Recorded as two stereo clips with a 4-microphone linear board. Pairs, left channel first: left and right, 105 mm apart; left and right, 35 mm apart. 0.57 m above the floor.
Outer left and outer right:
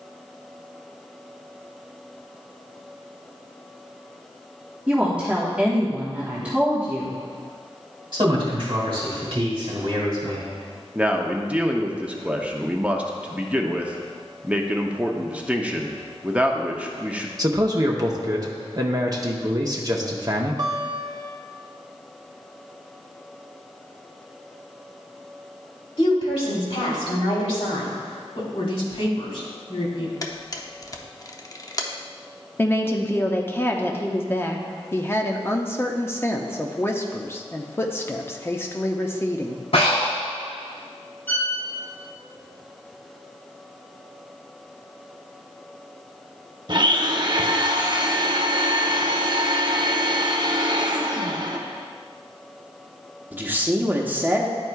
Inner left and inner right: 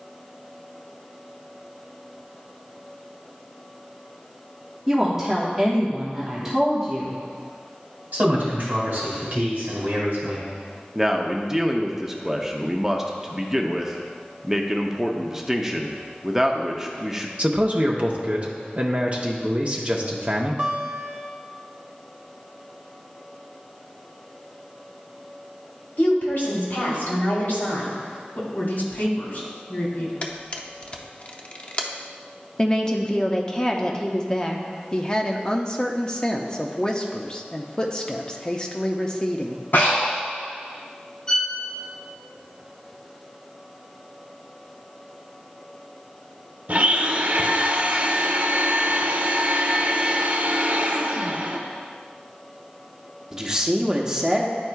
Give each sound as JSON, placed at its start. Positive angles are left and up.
{"t": 4.9, "sound": "a woman speaking", "side_deg": -10, "distance_m": 1.1}
{"t": 8.1, "sound": "a man speaking", "side_deg": -50, "distance_m": 2.5}
{"t": 10.9, "sound": "a man speaking", "side_deg": -15, "distance_m": 0.6}
{"t": 17.4, "sound": "a man speaking", "side_deg": -35, "distance_m": 0.7}
{"t": 20.6, "sound": "a guitar", "side_deg": -40, "distance_m": 0.7}
{"t": 26.0, "sound": "a woman speaking", "side_deg": 55, "distance_m": 2.5}
{"t": 28.4, "sound": "a woman speaking", "side_deg": 55, "distance_m": 2.5}
{"t": 30.2, "sound": "a camera shutter", "side_deg": 35, "distance_m": 0.6}
{"t": 32.6, "sound": "a woman speaking", "side_deg": 20, "distance_m": 0.6}
{"t": 34.9, "sound": "a woman speaking", "side_deg": 20, "distance_m": 0.6}
{"t": 39.7, "sound": "breathing", "side_deg": 60, "distance_m": 2.5}
{"t": 41.3, "sound": "a violin", "side_deg": 15, "distance_m": 0.8}
{"t": 46.7, "sound": "a blender", "side_deg": -45, "distance_m": 0.5}
{"t": 53.3, "sound": "a man speaking", "side_deg": -20, "distance_m": 0.8}